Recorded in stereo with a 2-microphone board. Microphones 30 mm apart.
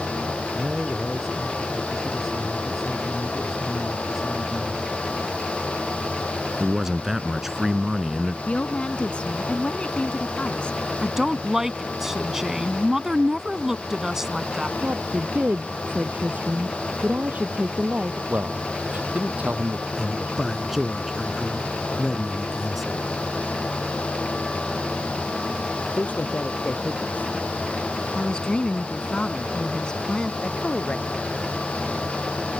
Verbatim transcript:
There wasn't that much free money in it. The old man did so, and when they came to the house... I don't like it, said Jane. Mother never looked at us like that. Perhaps she did, said Christine, but I should take the light. Well, she didn't tell him that... And by George, I agree. Redmond answered. First I thought it was I was dreaming of your father and his plant. I totally right.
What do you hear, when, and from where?
0.5 s a man speaking: 5° right (ahead or behind)
6.6 s a man speaking: 15° right (ahead or behind)
8.5 s a woman speaking: 40° left (ahead or behind)
11.0 s a woman speaking: 15° right (ahead or behind)
14.8 s a woman speaking: 70° right (ahead or behind)
18.3 s a man speaking: 60° right (ahead or behind)
20.0 s a man speaking: 5° right (ahead or behind)
25.8 s a man speaking: 60° left (ahead or behind)
28.1 s a woman speaking: 30° left (ahead or behind)
30.4 s a man speaking: 55° left (ahead or behind)